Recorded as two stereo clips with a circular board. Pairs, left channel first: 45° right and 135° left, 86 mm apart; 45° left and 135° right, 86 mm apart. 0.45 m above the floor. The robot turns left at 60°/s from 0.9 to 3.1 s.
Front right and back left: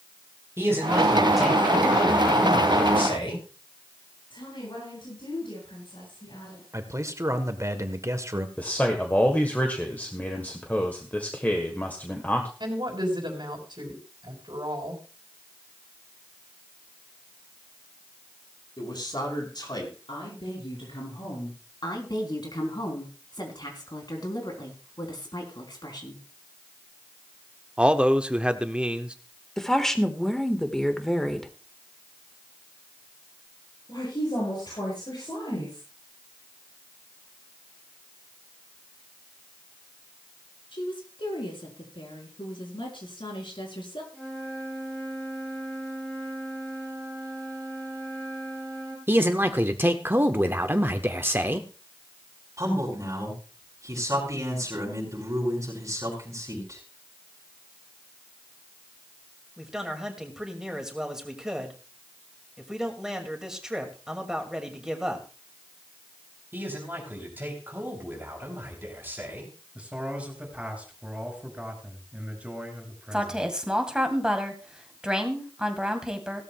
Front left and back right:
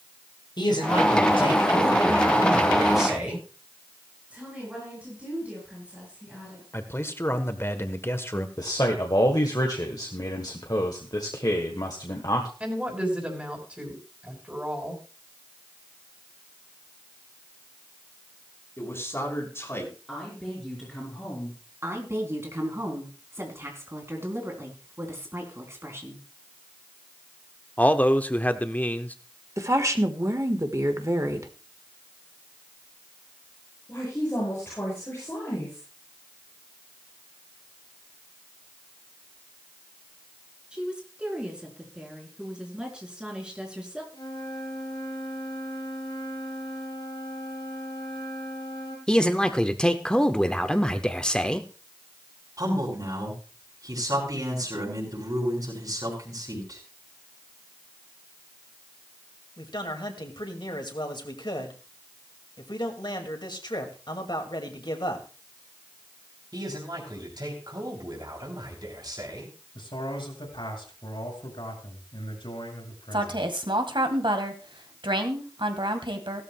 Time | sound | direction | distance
0.6 | a man speaking | 75° left | 10 m
4.3 | a woman speaking | 60° right | 9 m
6.7 | a man speaking | 95° left | 1.4 m
8.6 | a man speaking | 20° left | 1.5 m
12.6 | a woman speaking | 155° left | 3.5 m
18.8 | a man speaking | 15° right | 4 m
20.1 | a woman speaking | 40° right | 5.5 m
21.8 | a woman speaking | 75° right | 4 m
27.8 | a man speaking | 80° left | 0.8 m
29.6 | a woman speaking | 130° right | 1.5 m
33.9 | a woman speaking | 20° right | 8 m
40.7 | a woman speaking | 55° right | 4.5 m
44.1 | a flute | 30° left | 4.5 m
49.1 | a man speaking | 115° left | 0.8 m
52.6 | a man speaking | 175° right | 5 m
59.6 | a man speaking | 50° left | 2.5 m
66.5 | a man speaking | 165° right | 3 m
69.8 | a man speaking | 60° left | 5 m
73.1 | a woman speaking | 145° right | 2 m